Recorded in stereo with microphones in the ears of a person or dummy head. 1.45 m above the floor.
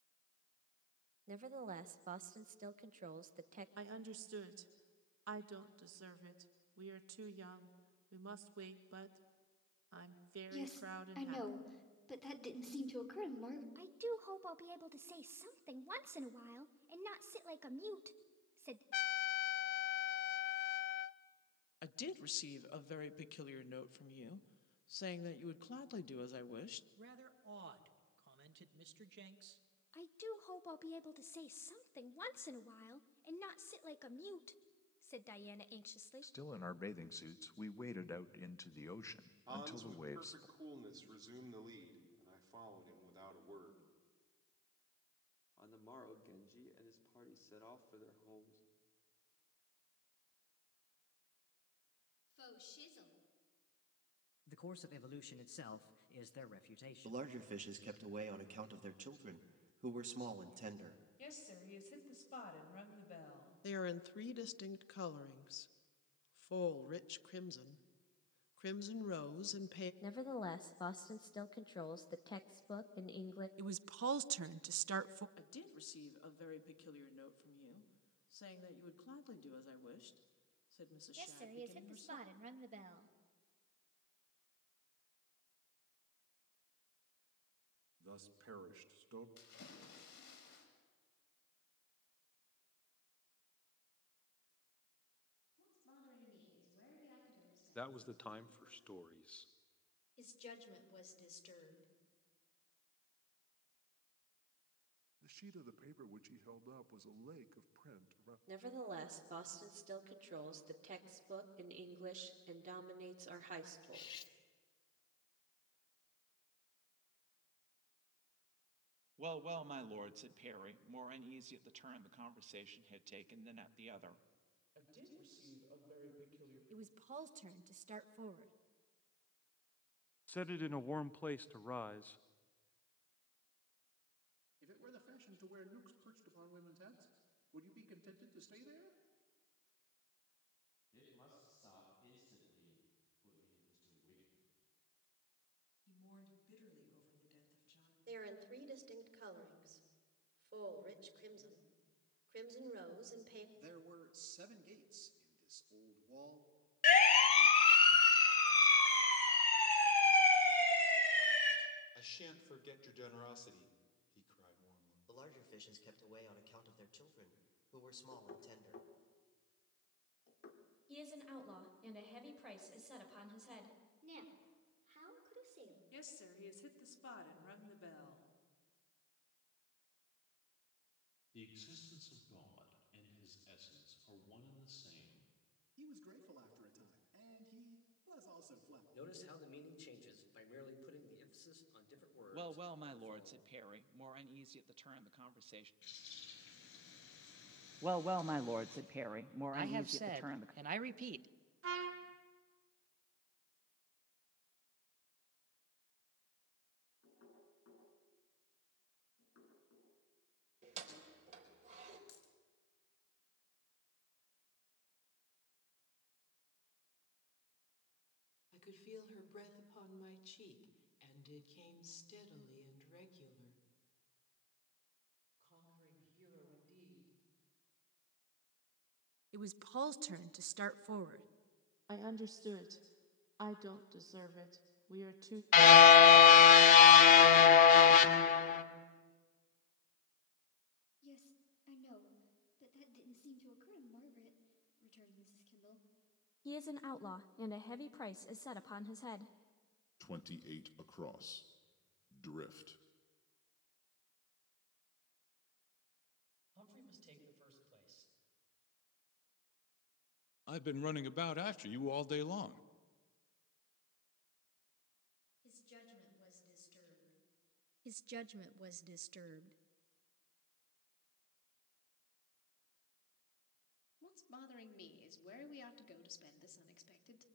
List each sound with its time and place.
1.3 s a woman speaking: 35° right (ahead or behind), 1.3 m
3.8 s a woman speaking: 70° right (ahead or behind), 2 m
10.5 s a woman speaking: 5° right (ahead or behind), 3.5 m
13.8 s a woman speaking: 20° right (ahead or behind), 1.6 m
18.9 s a trumpet: 55° left (ahead or behind), 0.7 m
21.8 s a woman speaking: 50° left (ahead or behind), 1.3 m
27.0 s a man speaking: 65° right (ahead or behind), 2.5 m
29.9 s a woman speaking: 10° left (ahead or behind), 1.3 m
36.2 s a man speaking: 20° left (ahead or behind), 1.0 m
39.5 s a man speaking: 25° right (ahead or behind), 4.5 m
45.6 s a man speaking: 15° left (ahead or behind), 3 m
52.3 s a woman speaking: 60° left (ahead or behind), 4.5 m
54.5 s a man speaking: 60° left (ahead or behind), 1.0 m
57.0 s a man speaking: 35° right (ahead or behind), 1.8 m
61.2 s a woman speaking: 40° left (ahead or behind), 7 m
63.6 s a woman speaking: 60° left (ahead or behind), 1.3 m
70.0 s a woman speaking: 30° left (ahead or behind), 1.0 m
73.6 s a woman speaking: 85° right, 1.0 m
75.4 s a woman speaking: 80° left, 2.5 m
81.2 s a woman speaking: 45° right (ahead or behind), 2.5 m
88.0 s a man speaking: 65° right (ahead or behind), 2 m
89.4 s a splash: 60° left (ahead or behind), 7.5 m
95.6 s a woman speaking: 60° left (ahead or behind), 8.5 m
97.8 s a man speaking: 15° left (ahead or behind), 0.9 m
100.2 s a woman speaking: 35° left (ahead or behind), 5 m
105.2 s a man speaking: 50° right (ahead or behind), 1.1 m
108.5 s a woman speaking: 50° right (ahead or behind), 3 m
113.8 s cutlery clinking: 20° left (ahead or behind), 1.6 m
119.2 s a woman speaking: 45° right (ahead or behind), 1.5 m
124.8 s a woman speaking: 55° right (ahead or behind), 5 m
126.7 s a woman speaking: 35° right (ahead or behind), 1.4 m
130.3 s a man speaking: 15° left (ahead or behind), 0.7 m
134.6 s a man speaking: 65° right (ahead or behind), 3 m
140.9 s a man speaking: 20° left (ahead or behind), 9.5 m
145.9 s a woman speaking: 55° left (ahead or behind), 10 m
148.1 s a woman speaking: 55° right (ahead or behind), 4.5 m
153.6 s a man speaking: 55° right (ahead or behind), 3.5 m
156.8 s a siren: 40° left (ahead or behind), 2.5 m; by 161.5 s 5° left (ahead or behind), 9.5 m
161.9 s a man speaking: 25° left (ahead or behind), 4 m
165.1 s a man speaking: 20° left (ahead or behind), 4.5 m
168.1 s knocking: 50° left (ahead or behind), 3 m
170.9 s a woman speaking: 5° right (ahead or behind), 7 m
174.0 s a woman speaking: 45° right (ahead or behind), 5.5 m
175.9 s a woman speaking: 65° left (ahead or behind), 4.5 m
181.3 s a man speaking: 30° left (ahead or behind), 4 m
185.8 s a man speaking: 90° right, 2.5 m
188.9 s a man speaking: 65° left (ahead or behind), 4.5 m
192.3 s a woman speaking: 35° right (ahead or behind), 1.2 m
195.8 s a bird: 75° left (ahead or behind), 5 m
197.8 s a woman speaking: 20° right (ahead or behind), 0.6 m
199.5 s a man speaking: 50° right (ahead or behind), 1.0 m
201.6 s a trumpet: 80° right, 2 m
207.0 s knocking: 70° left (ahead or behind), 10 m
210.6 s keys jangling: 45° right (ahead or behind), 4 m
212.1 s a dropped coin: 65° left (ahead or behind), 3.5 m
218.5 s a woman speaking: 35° left (ahead or behind), 4.5 m
225.4 s a woman speaking: 45° right (ahead or behind), 5.5 m
229.3 s a woman speaking: 60° right (ahead or behind), 1.0 m
231.9 s a woman speaking: 25° right (ahead or behind), 1.4 m
235.5 s a car horn: 45° left (ahead or behind), 2.5 m
241.0 s a woman speaking: 35° left (ahead or behind), 4.5 m
246.4 s a woman speaking: 25° left (ahead or behind), 1.0 m
250.0 s a man speaking: 15° left (ahead or behind), 1.1 m
256.6 s a man speaking: 40° right (ahead or behind), 8 m
260.5 s a man speaking: 45° left (ahead or behind), 0.7 m
265.4 s a woman speaking: 55° left (ahead or behind), 10 m
267.9 s a woman speaking: 60° right (ahead or behind), 0.8 m
274.0 s a woman speaking: 50° left (ahead or behind), 3 m